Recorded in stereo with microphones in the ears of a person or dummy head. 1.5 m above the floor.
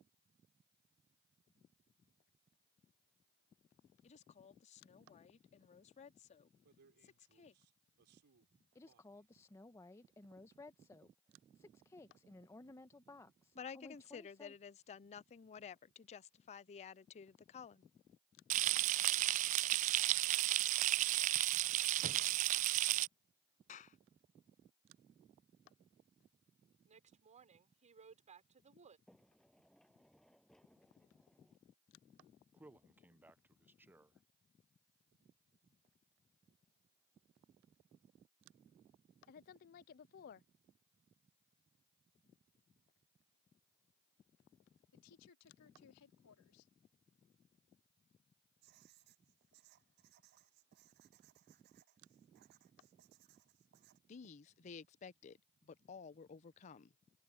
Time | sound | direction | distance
4.0 | a woman speaking | 35° left (ahead or behind) | ?
6.6 | a man speaking | 55° right (ahead or behind) | ?
8.8 | a woman speaking | 15° left (ahead or behind) | ?
13.6 | a woman speaking | 35° left (ahead or behind) | ?
18.5 | frying | 35° right (ahead or behind) | ?
23.7 | a clap | 35° left (ahead or behind) | ?
26.9 | a woman speaking | 35° right (ahead or behind) | ?
29.1 | a sliding door | centre (ahead or behind) | ?
32.5 | a man speaking | 10° right (ahead or behind) | ?
39.3 | a woman speaking | 50° left (ahead or behind) | ?
44.9 | a woman speaking | 85° left | ?
48.6 | writing | 55° right (ahead or behind) | ?
54.1 | a woman speaking | 40° left (ahead or behind) | ?